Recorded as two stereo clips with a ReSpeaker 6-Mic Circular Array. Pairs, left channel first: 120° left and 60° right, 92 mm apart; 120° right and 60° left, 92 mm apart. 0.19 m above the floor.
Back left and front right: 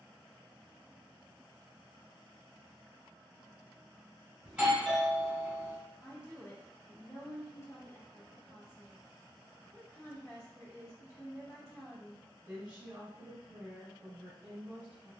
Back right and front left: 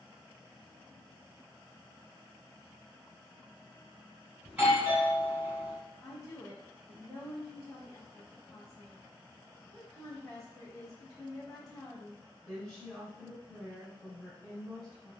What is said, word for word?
I do it, but no one can tell the effort it costs me. What contrast there is between your vitality. Then she offered a prayer from her inmost heart.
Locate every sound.
4.5 s a doorbell: 5° left, 1.6 m
6.0 s a woman speaking: 160° left, 1.9 m
12.5 s a woman speaking: 30° right, 1.0 m